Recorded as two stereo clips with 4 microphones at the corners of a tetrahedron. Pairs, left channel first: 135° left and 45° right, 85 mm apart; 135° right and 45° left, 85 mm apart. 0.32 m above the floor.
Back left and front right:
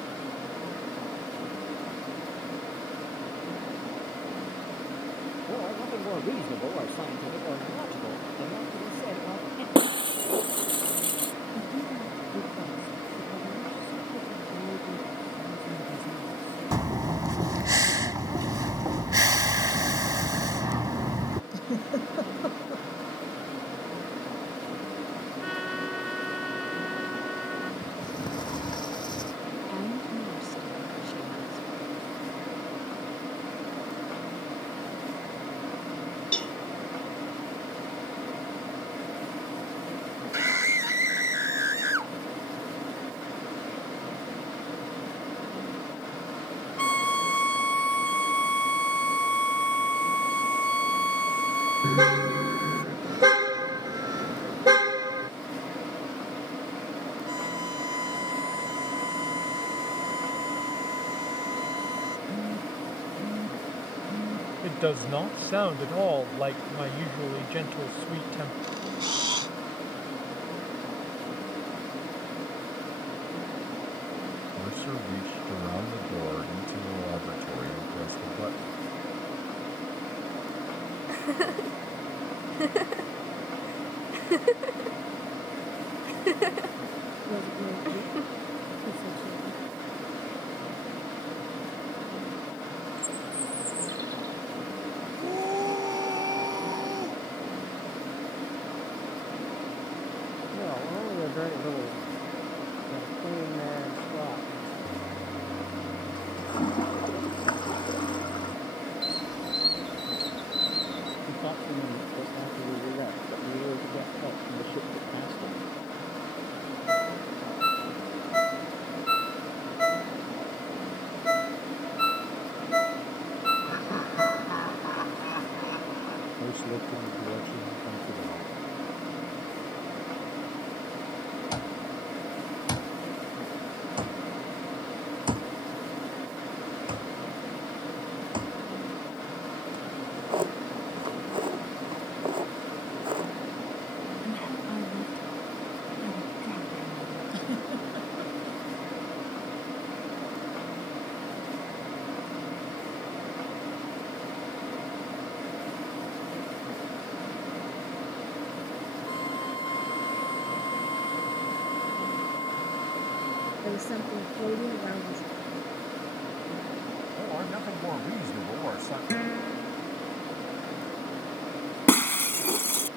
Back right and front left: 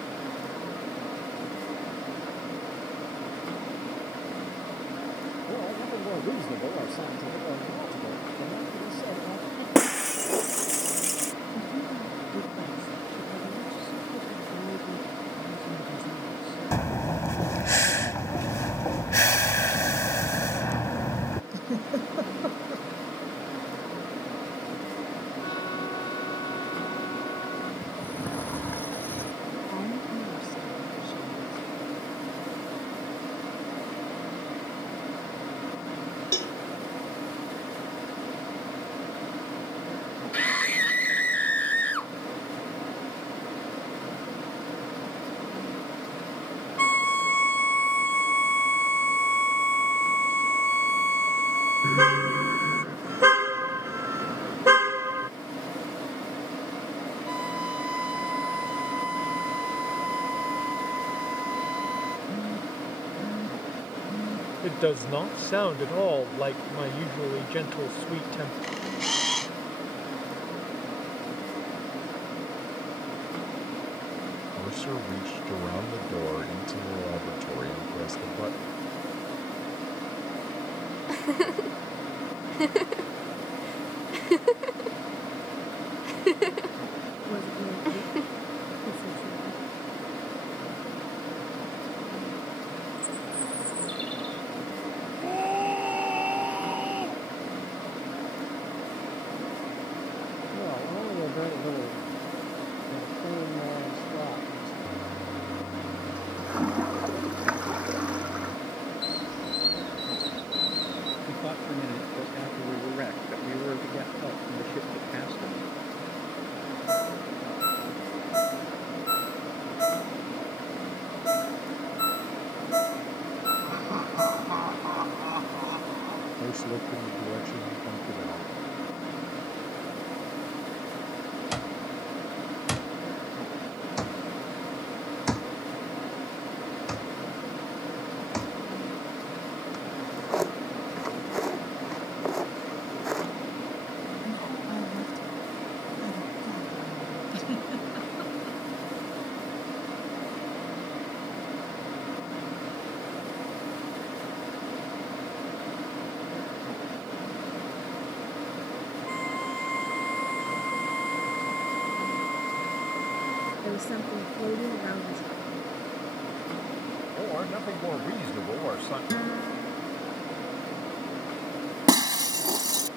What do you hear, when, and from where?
5.5 s a man speaking: 160° right
9.8 s breaking glass: 45° right
11.5 s a woman speaking: 160° right
16.7 s breathing: 85° right
21.5 s a giggle: 100° left
25.4 s a trumpet: 135° right
27.8 s a sliding door: 160° left
29.7 s a woman speaking: 140° right
36.3 s a cowbell: 160° right
40.3 s a scream: 75° right
46.8 s a violin: 170° right
51.8 s a car horn: 10° right
57.3 s a violin: 30° right
62.3 s a phone buzzing: 70° right
64.6 s a woman speaking: 85° right
68.6 s a camera shutter: 50° right
74.6 s a man speaking: 60° right
81.1 s a giggle: 35° right
87.3 s a woman speaking: 70° right
93.0 s a bird: 65° right
95.1 s a scream: 25° right
100.5 s a man speaking: 160° right
104.8 s a toilet flushing: 120° left
109.0 s a squeak: 130° right
111.3 s a man speaking: 150° left
116.9 s a ringtone: 150° right
123.6 s laughter: 85° left
126.4 s a man speaking: 145° left
131.5 s an alarm clock: 130° left
134.0 s an alarm clock: 50° right
139.9 s a drawer: 50° right
144.2 s a woman speaking: 155° right
147.3 s a giggle: 60° right
159.1 s a violin: 145° left
163.6 s a woman speaking: straight behind
167.2 s a man speaking: 75° right
169.1 s a guitar: 165° right
171.9 s breaking glass: 75° left